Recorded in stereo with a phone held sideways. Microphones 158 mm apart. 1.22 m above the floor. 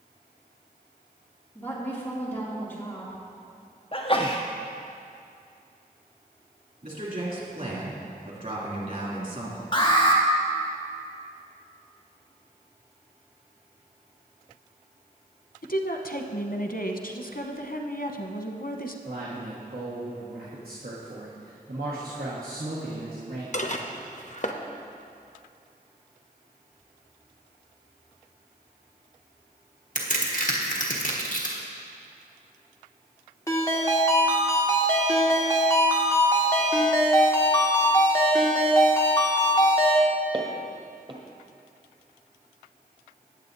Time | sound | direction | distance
1.6 | a woman speaking | 15° left (ahead or behind) | 2.5 m
3.9 | a sneeze | 35° left (ahead or behind) | 0.6 m
6.8 | a man speaking | 55° right (ahead or behind) | 2.5 m
9.7 | an alarm | 30° left (ahead or behind) | 1.3 m
15.6 | a woman speaking | 65° left (ahead or behind) | 0.8 m
19.1 | a man speaking | 70° right (ahead or behind) | 1.3 m
23.5 | dishes clattering | 50° left (ahead or behind) | 0.7 m
29.9 | a crack | 55° left (ahead or behind) | 1.5 m
33.5 | a ringtone | 20° left (ahead or behind) | 1.5 m
40.3 | footsteps | 30° right (ahead or behind) | 1.4 m